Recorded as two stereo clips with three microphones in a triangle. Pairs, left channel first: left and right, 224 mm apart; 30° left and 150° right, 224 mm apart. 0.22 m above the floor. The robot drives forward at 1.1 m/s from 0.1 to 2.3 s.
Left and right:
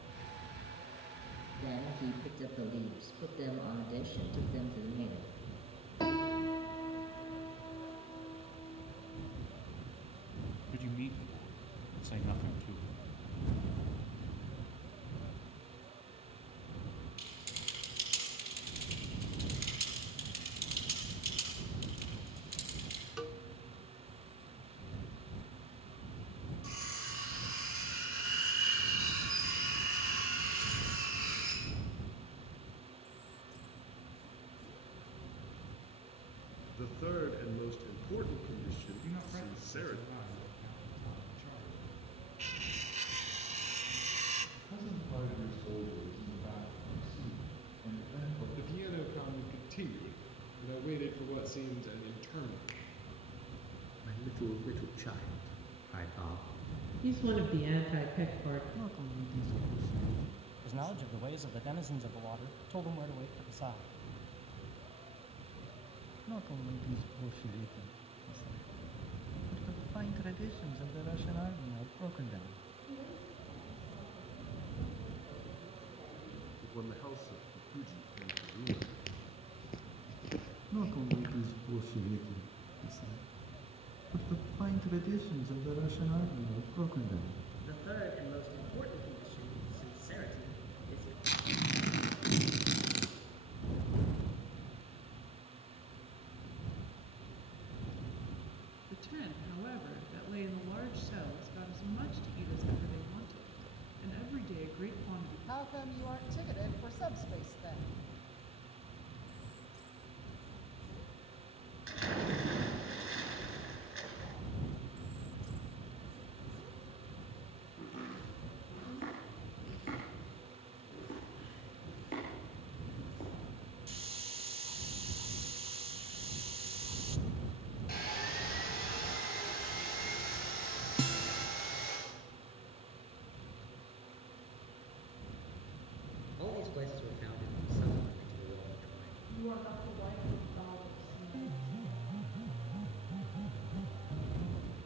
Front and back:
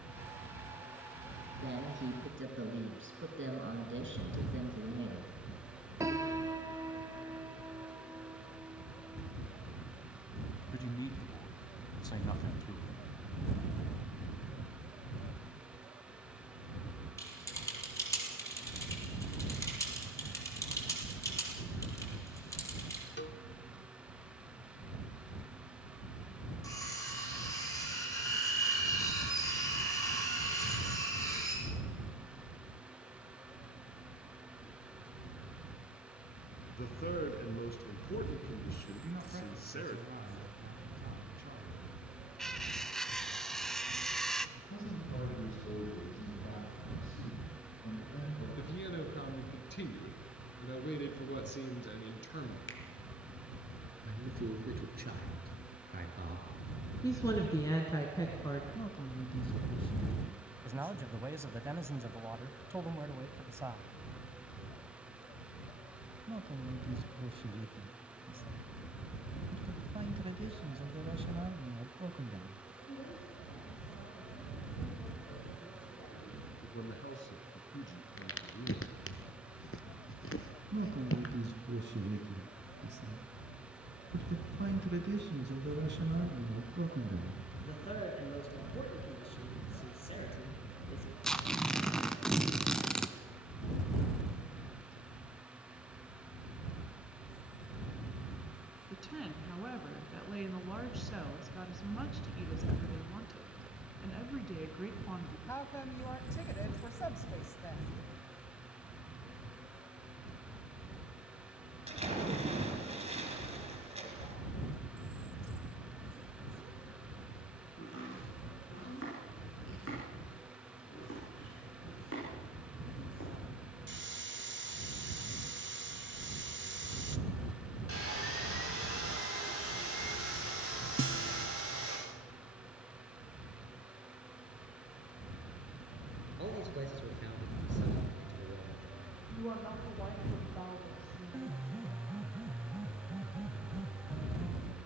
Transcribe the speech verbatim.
Then he picked up the leaves, put them on a dish, and took them to the maid. Did you meet the boy and say nothing to him? The third and most important condition is sincerity. The piano comment continued, and I waited for what seemed an eternity. My little, little child, cried Bob. He's one of the anti-pet party. His knowledge of the ways of the denizens of the water told him where to wait for the sigh. Not only these Bolsheviki, he said, but the fine traditions of the Russian army are broken down. But when the house of Kikuji came to ruin, not only these Bolsheviki, he said, but the fine traditions of the Russian army are broken down. The third and most important condition, sincerity, is The ten, however, that lay in the large cells got as much to eat as ever they wanted, and every day a great quantity. How come you aren't ticketed for subspace then? All these places were founded subsequently to the Roman time. You are not the wife of Balbus.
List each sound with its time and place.
1.6 s a man speaking: 120° right, 3 m; by 5.3 s 135° right, 3.5 m
6.0 s a piano: 145° left, 1.1 m
10.7 s a man speaking: 90° left, 1.2 m
17.2 s typing on a keyboard: 45° right, 5.5 m
23.2 s a cowbell: 5° right, 0.7 m
26.6 s cutlery clinking: 105° left, 6.5 m
36.8 s a man speaking: 65° left, 1.8 m
39.0 s a man speaking: 115° right, 1.8 m
42.4 s cutlery clinking: 55° right, 0.9 m
44.6 s a man speaking: 5° left, 7.5 m
48.6 s a man speaking: 50° left, 2.5 m
52.7 s a finger snap: 20° left, 2.5 m
54.0 s a man speaking: 170° left, 3.5 m
57.0 s a woman speaking: 45° right, 2.5 m
58.8 s a man speaking: 25° right, 1.9 m
60.6 s a man speaking: 85° right, 1.0 m
66.3 s a man speaking: 170° right, 1.2 m
72.9 s a woman speaking: 5° right, 8.5 m
76.6 s a man speaking: 15° left, 2.5 m
78.2 s a crack: 40° left, 1.3 m
80.7 s a man speaking: 165° right, 2.5 m
87.7 s a man speaking: 90° left, 3.5 m
91.2 s tearing paper: 115° left, 1.1 m
98.9 s a woman speaking: 60° right, 2.5 m
105.5 s a woman speaking: 80° left, 1.3 m
111.9 s a splash: 90° right, 4 m
117.8 s chopping: 40° left, 9.5 m
123.9 s a hiss: 150° right, 0.6 m
127.9 s sawing: 40° left, 6.5 m
131.0 s a guitar: 155° right, 0.7 m
136.4 s a man speaking: 120° right, 3.5 m
139.3 s a woman speaking: 115° left, 7.5 m
141.3 s a piano: 80° right, 1.2 m